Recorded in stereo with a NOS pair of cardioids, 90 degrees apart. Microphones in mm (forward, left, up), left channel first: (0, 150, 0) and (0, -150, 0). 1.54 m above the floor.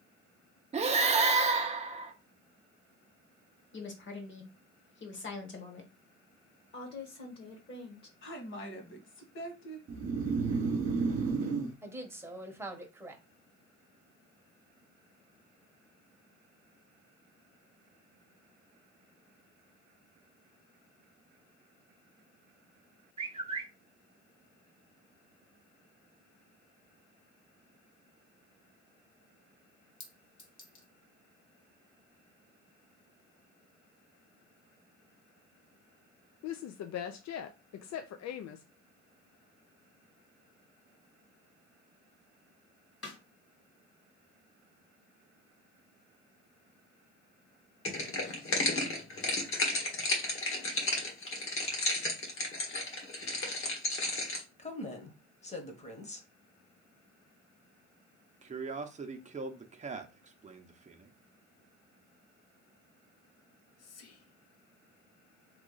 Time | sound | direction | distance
0.7 | breathing | 25° right | 0.6 m
3.7 | a woman speaking | 40° left | 1.4 m
6.7 | a woman speaking | 35° left | 1.3 m
8.2 | a woman speaking | 45° left | 1.7 m
9.9 | snoring | 55° right | 0.9 m
11.8 | a woman speaking | 10° right | 1.0 m
23.2 | a bird | 20° right | 0.8 m
30.0 | a clink | 45° left | 1.2 m
36.4 | a woman speaking | 70° left | 0.5 m
43.0 | a snare drum | 55° left | 2 m
47.9 | crushing | 50° left | 1.4 m
54.6 | a woman speaking | 25° left | 1.2 m
58.4 | a man speaking | 25° right | 0.7 m
63.5 | whispering | 60° left | 1.0 m